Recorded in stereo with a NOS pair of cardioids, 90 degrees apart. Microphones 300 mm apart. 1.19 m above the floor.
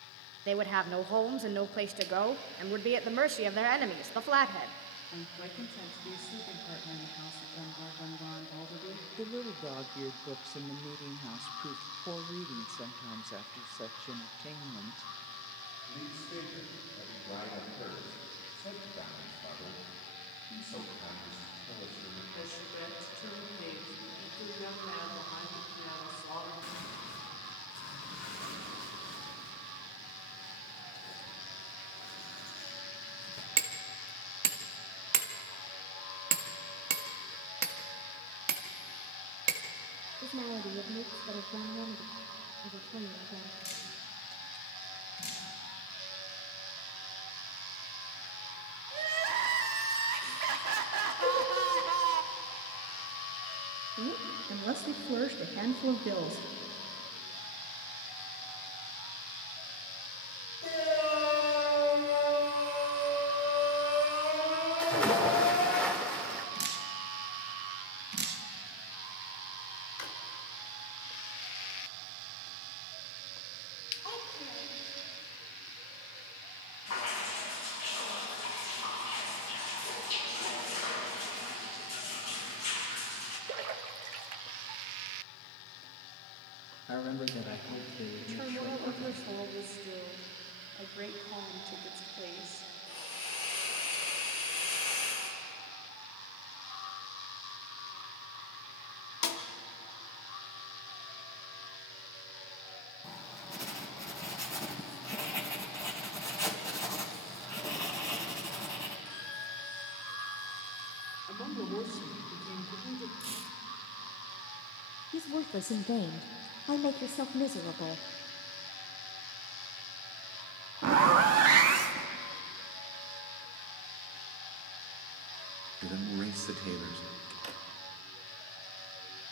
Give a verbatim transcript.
They would have no homes and no place to go, and would be at the mercy of their enemies, the Flathead. I'm quite content to be a sleeping partner in the house of Dunbar, Dunbar, and Balderby. The little dog-eared books in the meeting house proved poor reading sometimes after such entertainment. These figures that we ride on first, sit down, Father. Be so kind as to tell us your name. As she read to turn the page, the young man behind the piano saw her. This melody of notes that have done wonders as a twin of life. And Leslie flourished a handful of bills. I remember that I hoped they would turmoil of her soul was still. A great calm took its place. Among the horses became defeated. He's worthless and vain. Why make yourself miserable? To embrace the tailors.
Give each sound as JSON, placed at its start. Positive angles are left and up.
{"t": 0.5, "sound": "a woman speaking", "azimuth_deg": -45, "distance_m": 0.8}
{"t": 5.1, "sound": "a woman speaking", "azimuth_deg": 30, "distance_m": 2.5}
{"t": 9.2, "sound": "a woman speaking", "azimuth_deg": 0, "distance_m": 0.8}
{"t": 15.9, "sound": "a man speaking", "azimuth_deg": 30, "distance_m": 5.0}
{"t": 22.3, "sound": "a woman speaking", "azimuth_deg": 65, "distance_m": 4.5}
{"t": 26.6, "sound": "tearing paper", "azimuth_deg": 50, "distance_m": 9.5}
{"t": 33.6, "sound": "hammering", "azimuth_deg": -65, "distance_m": 1.7}
{"t": 40.2, "sound": "a woman speaking", "azimuth_deg": -25, "distance_m": 1.6}
{"t": 43.6, "sound": "dripping", "azimuth_deg": 35, "distance_m": 5.5}
{"t": 48.9, "sound": "crying", "azimuth_deg": -70, "distance_m": 1.5}
{"t": 51.2, "sound": "a cowbell", "azimuth_deg": 50, "distance_m": 8.0}
{"t": 54.0, "sound": "a woman speaking", "azimuth_deg": -40, "distance_m": 2.0}
{"t": 60.6, "sound": "a shout", "azimuth_deg": 45, "distance_m": 7.5}
{"t": 64.8, "sound": "a splash", "azimuth_deg": 5, "distance_m": 2.5}
{"t": 66.5, "sound": "dripping", "azimuth_deg": -35, "distance_m": 1.7}
{"t": 70.0, "sound": "a drawer", "azimuth_deg": 65, "distance_m": 2.0}
{"t": 74.0, "sound": "a child speaking", "azimuth_deg": 40, "distance_m": 4.5}
{"t": 76.9, "sound": "dripping", "azimuth_deg": 60, "distance_m": 7.5}
{"t": 83.5, "sound": "a splash", "azimuth_deg": -55, "distance_m": 1.8}
{"t": 86.9, "sound": "a man speaking", "azimuth_deg": 60, "distance_m": 1.9}
{"t": 88.2, "sound": "a woman speaking", "azimuth_deg": -30, "distance_m": 3.0}
{"t": 92.9, "sound": "a hiss", "azimuth_deg": 45, "distance_m": 5.5}
{"t": 99.2, "sound": "a snare drum", "azimuth_deg": 65, "distance_m": 1.6}
{"t": 103.0, "sound": "writing", "azimuth_deg": 10, "distance_m": 3.5}
{"t": 109.0, "sound": "a violin", "azimuth_deg": 65, "distance_m": 5.0}
{"t": 111.3, "sound": "a woman speaking", "azimuth_deg": 10, "distance_m": 4.0}
{"t": 113.2, "sound": "tearing paper", "azimuth_deg": -20, "distance_m": 0.9}
{"t": 115.1, "sound": "a woman speaking", "azimuth_deg": 40, "distance_m": 0.6}
{"t": 120.8, "sound": "a zipper", "azimuth_deg": -55, "distance_m": 1.7}
{"t": 125.8, "sound": "a man speaking", "azimuth_deg": -45, "distance_m": 1.6}
{"t": 127.4, "sound": "a drawer", "azimuth_deg": -20, "distance_m": 1.1}